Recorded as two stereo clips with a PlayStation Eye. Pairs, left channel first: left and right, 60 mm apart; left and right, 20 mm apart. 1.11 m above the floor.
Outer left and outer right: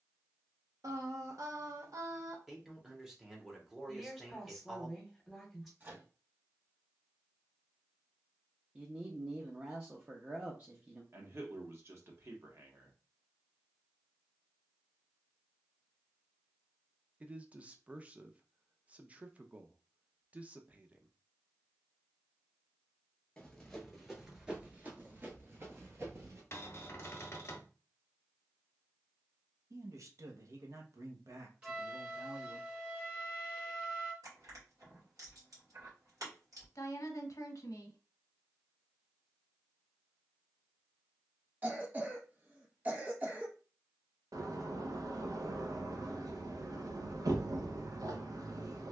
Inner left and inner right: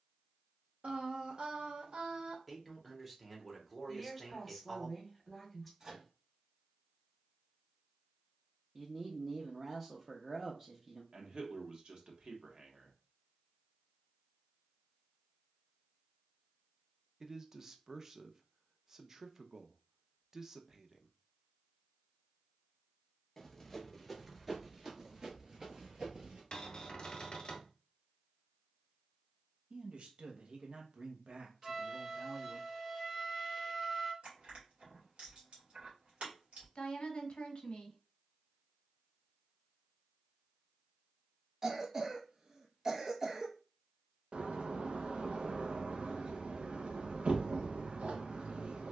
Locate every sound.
0.8 s singing: 65° right (ahead or behind), 0.8 m
2.5 s a man speaking: 5° right (ahead or behind), 1.0 m
3.9 s a woman speaking: centre (ahead or behind), 1.4 m
5.8 s a microwave: 35° right (ahead or behind), 1.5 m
8.8 s a man speaking: 20° right (ahead or behind), 0.6 m
11.1 s a man speaking: 45° right (ahead or behind), 1.0 m
17.2 s a man speaking: 20° right (ahead or behind), 0.5 m
23.4 s running footsteps: 10° left (ahead or behind), 1.4 m; by 26.4 s 55° right (ahead or behind), 1.7 m
26.5 s a cupboard door: 45° left (ahead or behind), 0.9 m
29.7 s a man speaking: 60° right (ahead or behind), 0.8 m
31.6 s a flute: 20° right (ahead or behind), 1.6 m
34.2 s crushing: 75° right (ahead or behind), 2 m
36.8 s a woman speaking: 65° left (ahead or behind), 1.0 m
41.6 s a cough: 30° right (ahead or behind), 1.2 m
44.3 s a door slam: 85° right, 0.7 m